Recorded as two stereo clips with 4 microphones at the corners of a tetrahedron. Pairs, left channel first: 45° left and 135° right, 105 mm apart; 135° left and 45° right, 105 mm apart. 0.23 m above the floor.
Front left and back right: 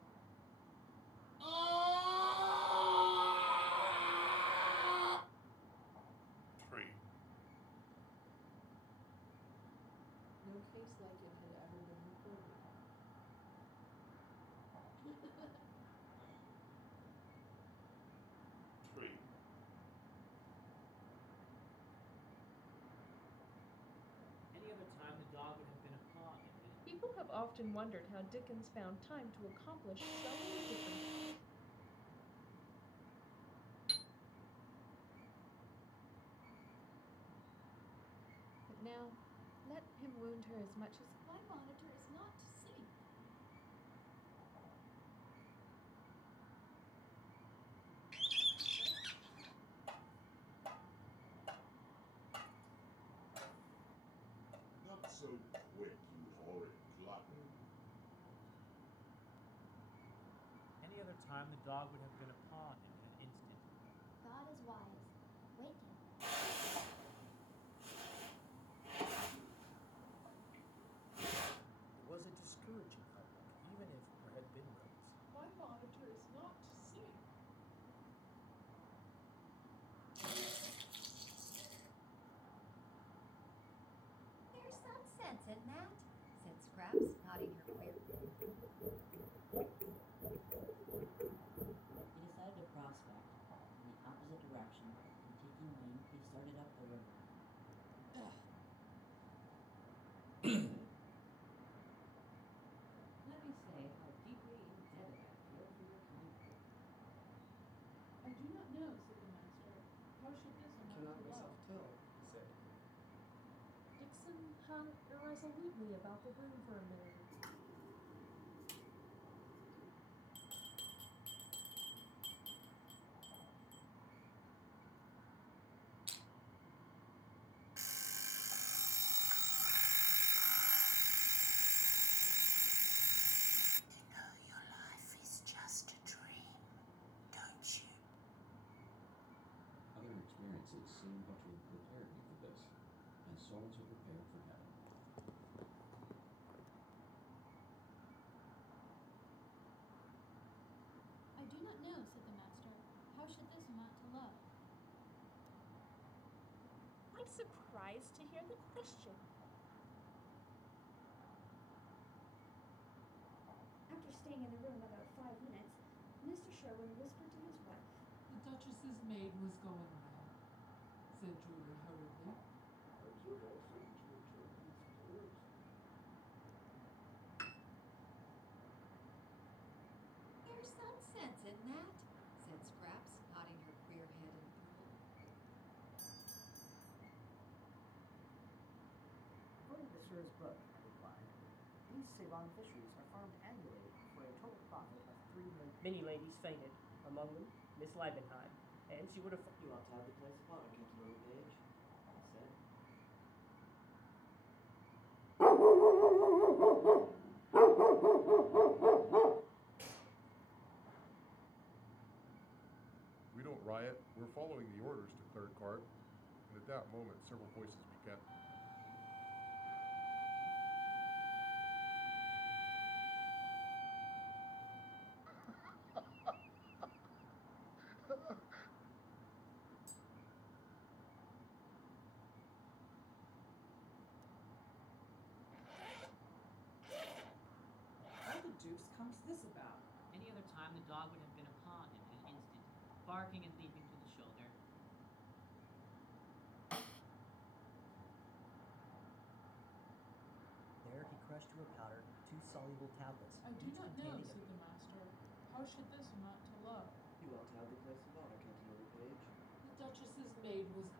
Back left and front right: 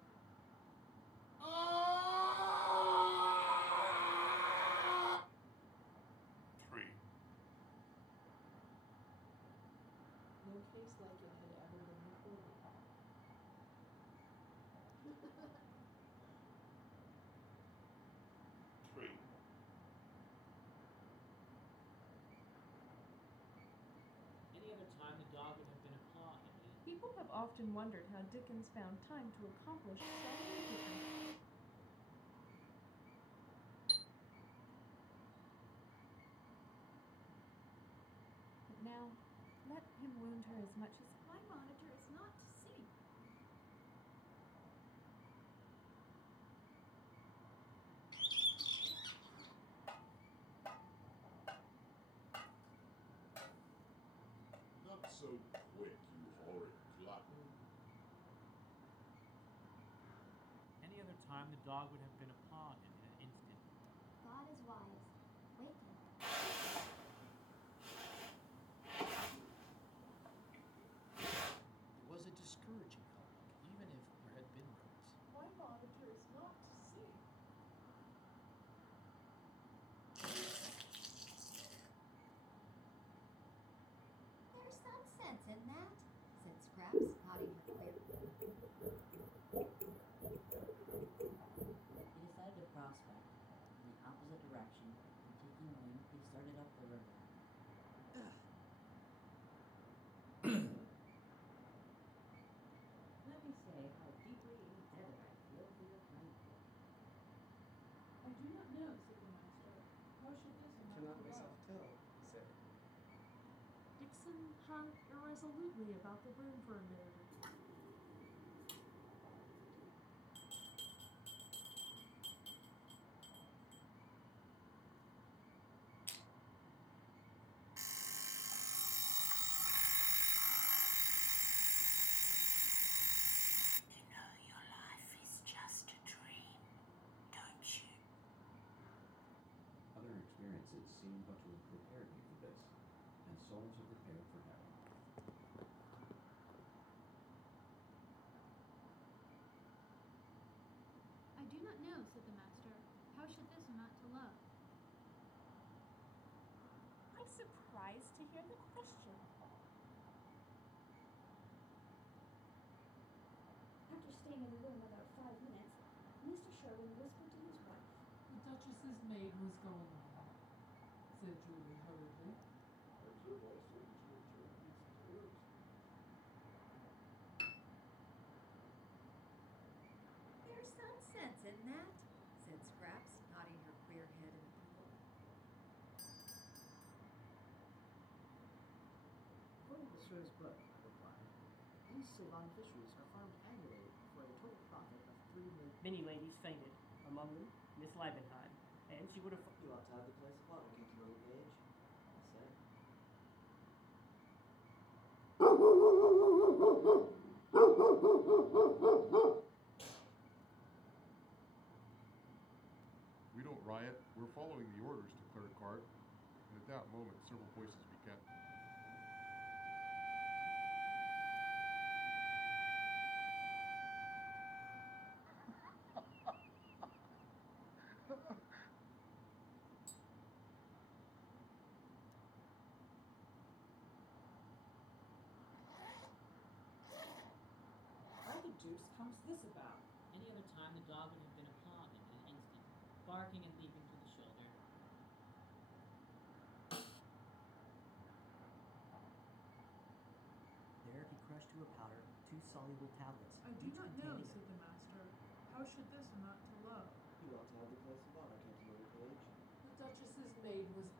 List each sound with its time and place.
1.4 s a scream: 150° right, 8 m; by 5.2 s 170° right, 4.5 m
6.6 s a man speaking: 90° left, 1.2 m
10.4 s a woman speaking: 90° right, 4 m
14.9 s laughter: 90° left, 4.5 m
18.8 s a man speaking: 125° right, 4 m
24.5 s a man speaking: 155° left, 6 m
26.9 s a woman speaking: 115° left, 1.1 m
30.0 s a drill: 150° right, 3.5 m
33.9 s a chime: 140° left, 0.6 m
38.7 s a woman speaking: 160° left, 1.1 m
41.2 s a woman speaking: 155° right, 2.5 m
48.1 s a bird: 140° left, 2 m
49.9 s tapping: 160° right, 7.5 m
54.8 s a man speaking: 170° left, 5.5 m
60.8 s a man speaking: 5° left, 1.1 m
64.2 s a woman speaking: 85° left, 2 m
66.2 s a whoosh: 130° right, 5.5 m
72.0 s a man speaking: 60° left, 1.1 m
75.3 s a woman speaking: 155° right, 8 m
80.2 s a crack: 125° right, 3 m
84.5 s a woman speaking: 80° right, 2 m
86.9 s scissors: 60° right, 1.5 m
92.2 s a man speaking: 155° right, 6.5 m
98.1 s a gasp: 100° right, 1.1 m
100.4 s throat clearing: 120° right, 1.8 m
103.2 s a man speaking: 120° right, 3 m
108.2 s a woman speaking: 135° left, 5.5 m
110.8 s a man speaking: 170° right, 3.5 m
114.0 s a woman speaking: 130° right, 1.4 m
117.3 s a pop: 75° right, 3 m
120.3 s a bell: 135° left, 6.5 m
126.1 s crushing: 155° right, 3 m
127.8 s an alarm clock: 90° right, 0.5 m
133.9 s whispering: 165° right, 1.5 m
139.9 s a man speaking: 115° right, 4 m
144.9 s footsteps: 60° left, 1.0 m; by 146.9 s 110° left, 2.0 m
151.4 s a woman speaking: 30° left, 1.8 m
157.1 s a woman speaking: 145° left, 1.0 m
163.9 s a woman speaking: 140° left, 5.5 m
168.3 s a woman speaking: 130° left, 7.5 m
173.0 s a man speaking: 120° left, 7 m
177.4 s a piano: 105° left, 1.5 m
180.4 s a woman speaking: 110° right, 2.5 m
186.0 s a doorbell: 50° left, 4.5 m
189.6 s a man speaking: 160° left, 2 m
195.8 s a man speaking: 175° right, 1.4 m
199.6 s a man speaking: 120° left, 6 m
205.4 s a dog barking: 115° left, 0.6 m
209.8 s a gunshot: 150° left, 6 m
213.3 s a man speaking: 100° right, 1.1 m
218.3 s a flute: 50° left, 3.5 m
225.3 s laughter: 80° right, 0.9 m
229.9 s tapping: 165° left, 4 m
235.5 s a zipper: 140° left, 0.7 m
238.2 s a woman speaking: 105° left, 5 m
240.1 s a man speaking: 145° left, 3 m
246.7 s a snare drum: 120° left, 0.7 m
250.8 s a man speaking: 90° right, 1.8 m
253.4 s a woman speaking: 10° left, 2.5 m
257.2 s a man speaking: 135° left, 6 m
259.6 s a woman speaking: 160° right, 7.5 m